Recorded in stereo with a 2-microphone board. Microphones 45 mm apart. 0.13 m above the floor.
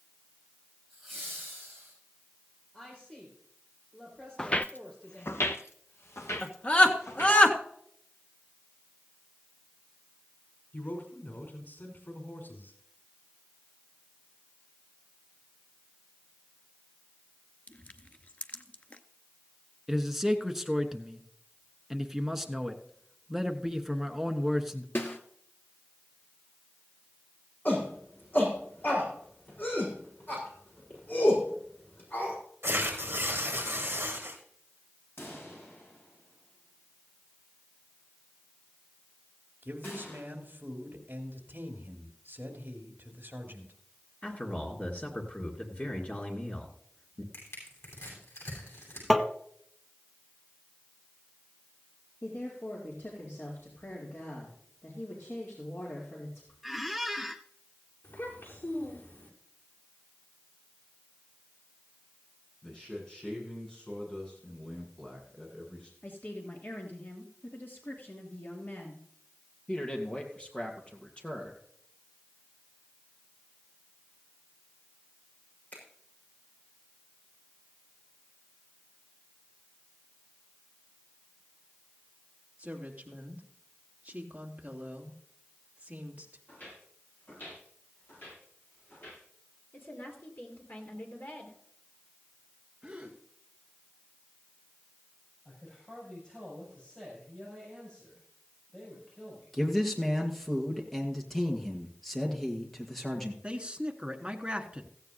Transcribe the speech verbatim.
I see. La Prespa forced his entry. Ah! Ah! He wrote the note and sent for the horses. It is a sacred story to me, and if you must know it, let it be from our own words and Give this man food and detain him, said he to the sergeant. After all, the supper proved a very jolly meal. He therefore betook himself to prayer to God, that he would change the water from its... They shed shavings, sawdust, and lampblack at every... I stated my errand to him with a description of the young man. Peter didn't wait for Scrapper to return. Sir Richmond, cheek on pillow, seemed to... It's a nasty thing to find under the bed. I could hardly tell what to say, yet I answered. They would kill me. Give this man food and detain him, said he to the sergeant. They snicker at my Grafton.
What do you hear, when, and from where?
0.9 s laughter: 5° left (ahead or behind), 5 m; by 1.9 s 10° right (ahead or behind), 4 m
2.7 s a woman speaking: 20° left (ahead or behind), 4.5 m
4.4 s footsteps: 20° left (ahead or behind), 0.5 m; by 7.4 s 85° left, 3 m
6.4 s a scream: 35° left (ahead or behind), 1.5 m
10.7 s a man speaking: 55° left (ahead or behind), 5 m
17.7 s crushing: 35° left (ahead or behind), 0.7 m
19.9 s a man speaking: 5° right (ahead or behind), 1.2 m
24.9 s a snare drum: 55° left (ahead or behind), 1.3 m
27.6 s a shout: 50° left (ahead or behind), 6.5 m
32.6 s tearing paper: 60° right (ahead or behind), 2.5 m
35.2 s a pop: 65° left (ahead or behind), 5.5 m
39.6 s a man speaking: 50° right (ahead or behind), 3 m
44.2 s a man speaking: 35° left (ahead or behind), 2.5 m
47.3 s crushing: 75° left (ahead or behind), 9 m
49.1 s tapping: 5° left (ahead or behind), 0.9 m
52.2 s a woman speaking: 70° left (ahead or behind), 4.5 m
56.6 s a squeak: centre (ahead or behind), 0.8 m
58.0 s a child speaking: 80° left, 8 m
62.6 s a man speaking: 20° left (ahead or behind), 8.5 m
66.0 s a woman speaking: 50° left (ahead or behind), 2.5 m
69.7 s a man speaking: 30° left (ahead or behind), 2.5 m
75.7 s a finger snap: 40° left (ahead or behind), 6 m
82.6 s a woman speaking: 30° right (ahead or behind), 2.5 m
86.5 s footsteps: 45° left (ahead or behind), 8 m; by 89.2 s 55° left (ahead or behind), 10.5 m
89.7 s a woman speaking: 55° left (ahead or behind), 3.5 m
92.8 s a gasp: 15° right (ahead or behind), 3.5 m
95.5 s a man speaking: 20° left (ahead or behind), 6.5 m
99.5 s a man speaking: 10° left (ahead or behind), 2 m
103.4 s a man speaking: 20° right (ahead or behind), 1.3 m